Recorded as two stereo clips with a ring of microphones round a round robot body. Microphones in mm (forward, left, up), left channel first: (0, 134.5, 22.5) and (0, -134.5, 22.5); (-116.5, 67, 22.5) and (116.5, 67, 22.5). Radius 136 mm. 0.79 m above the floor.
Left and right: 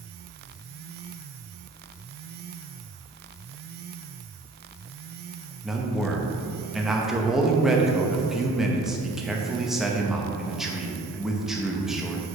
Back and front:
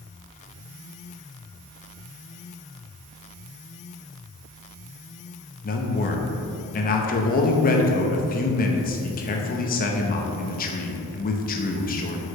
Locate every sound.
5.6 s a man speaking: straight behind, 0.8 m